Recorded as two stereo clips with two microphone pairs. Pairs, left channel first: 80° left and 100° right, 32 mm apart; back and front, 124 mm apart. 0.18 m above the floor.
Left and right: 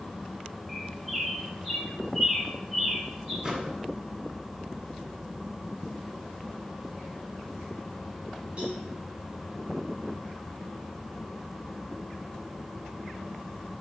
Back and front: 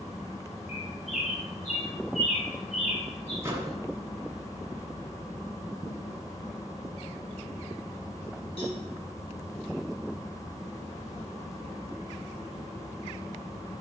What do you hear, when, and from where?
0.7 s a bird: 175° left, 3.5 m
3.4 s a microwave: 50° right, 1.5 m
8.6 s a cowbell: 150° right, 3 m